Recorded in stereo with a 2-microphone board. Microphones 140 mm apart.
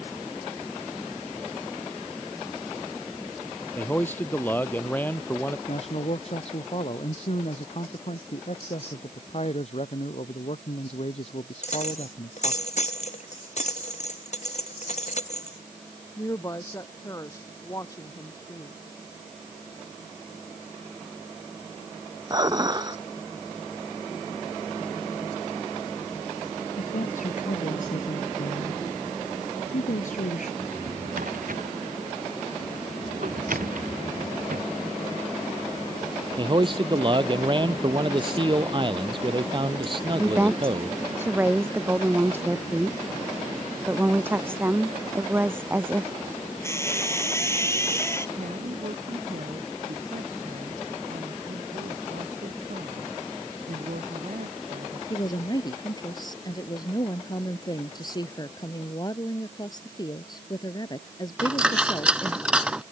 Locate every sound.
3.8 s a man speaking: 15° left (ahead or behind)
5.7 s a man speaking: 50° left (ahead or behind)
11.6 s a clink: 55° left (ahead or behind)
16.2 s a woman speaking: 25° left (ahead or behind)
22.3 s dishes clattering: 30° right (ahead or behind)
26.8 s a woman speaking: 70° left (ahead or behind)
30.6 s a drawer: 75° right (ahead or behind)
36.4 s a man speaking: 35° right (ahead or behind)
40.2 s a woman speaking: 15° right (ahead or behind)
46.6 s a squeak: 20° left (ahead or behind)
48.4 s a woman speaking: 65° right (ahead or behind)
55.1 s a woman speaking: 30° left (ahead or behind)
61.4 s a dropped coin: 5° right (ahead or behind)